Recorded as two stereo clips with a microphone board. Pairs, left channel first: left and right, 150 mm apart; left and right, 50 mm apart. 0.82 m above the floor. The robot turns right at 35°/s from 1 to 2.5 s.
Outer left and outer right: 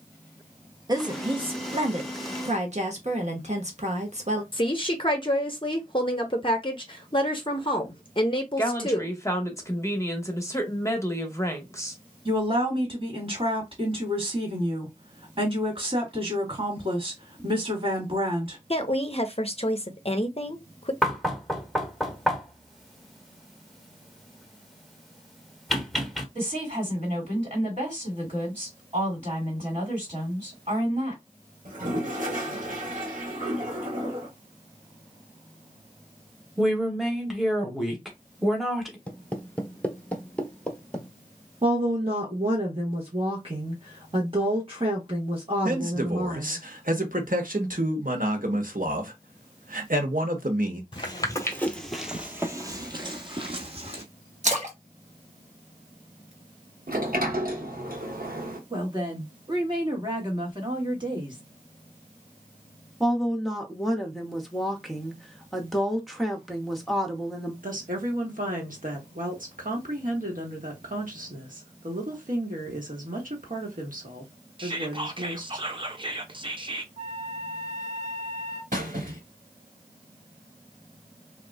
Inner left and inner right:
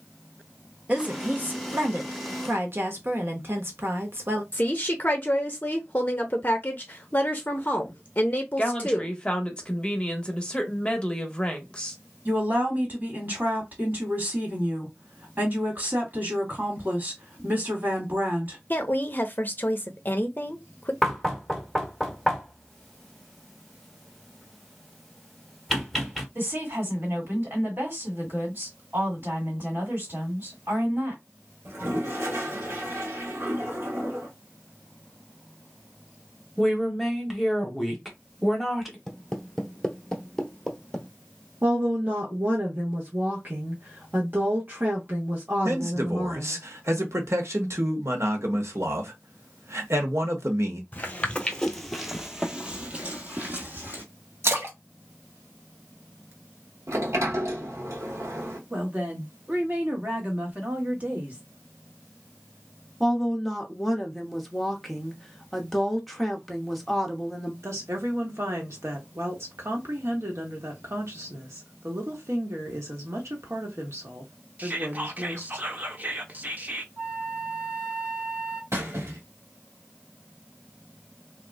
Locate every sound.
0.9 s a woman speaking: 145° right, 0.9 m; by 4.4 s 90° right, 0.9 m
4.5 s a woman speaking: 35° left (ahead or behind), 0.6 m
8.6 s a woman speaking: 20° left (ahead or behind), 0.9 m
12.2 s a woman speaking: 40° right (ahead or behind), 1.6 m
18.7 s a woman speaking: 40° left (ahead or behind), 0.6 m
21.0 s knocking: centre (ahead or behind), 1.0 m
26.4 s a woman speaking: 50° right (ahead or behind), 1.7 m
31.6 s a toilet flushing: 55° right (ahead or behind), 1.3 m
36.6 s a woman speaking: centre (ahead or behind), 0.9 m
39.1 s footsteps: 10° left (ahead or behind), 0.9 m; by 41.1 s 5° left (ahead or behind), 1.0 m
41.6 s a woman speaking: 35° right (ahead or behind), 1.0 m
45.6 s a man speaking: 65° right (ahead or behind), 0.9 m
50.9 s footsteps: 35° left (ahead or behind), 0.9 m; by 54.0 s 40° right (ahead or behind), 1.5 m
54.4 s a splash: 55° right (ahead or behind), 1.0 m
56.9 s a sliding door: 70° right (ahead or behind), 0.8 m
58.7 s a woman speaking: 30° right (ahead or behind), 1.4 m
63.0 s a woman speaking: centre (ahead or behind), 0.9 m
67.6 s a woman speaking: 65° right (ahead or behind), 1.2 m
74.6 s whispering: 35° right (ahead or behind), 0.6 m
77.0 s a flute: 55° right (ahead or behind), 1.7 m
78.7 s a squeak: 65° right (ahead or behind), 1.5 m